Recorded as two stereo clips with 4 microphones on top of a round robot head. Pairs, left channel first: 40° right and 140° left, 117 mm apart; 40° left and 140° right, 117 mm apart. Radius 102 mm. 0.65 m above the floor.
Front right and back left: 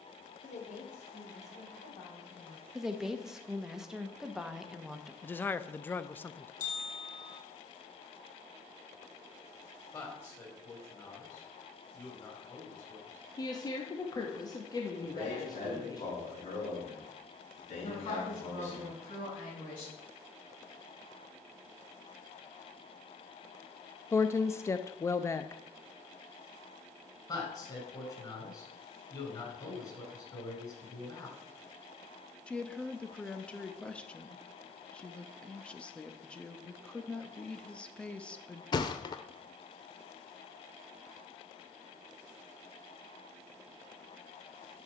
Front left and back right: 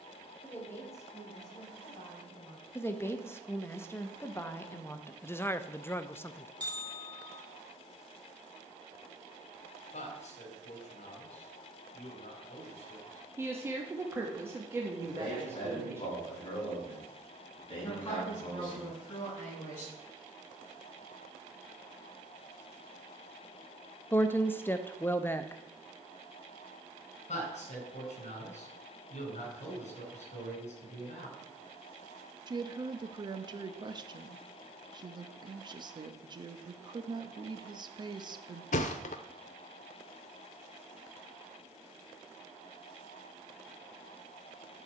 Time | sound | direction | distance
0.4 | a woman speaking | 40° right | 3 m
2.8 | a woman speaking | 60° left | 1.1 m
5.2 | a man speaking | 5° left | 0.6 m
6.6 | a bell | 35° right | 5 m
9.9 | a man speaking | 20° left | 3 m
13.4 | a woman speaking | 80° right | 1.5 m
15.0 | a man speaking | 5° right | 6.5 m
17.8 | a woman speaking | 20° right | 6.5 m
24.1 | a woman speaking | 10° right | 0.6 m
27.3 | a man speaking | 20° left | 4 m
32.5 | a woman speaking | 115° right | 1.0 m
38.7 | a thud | 20° left | 0.6 m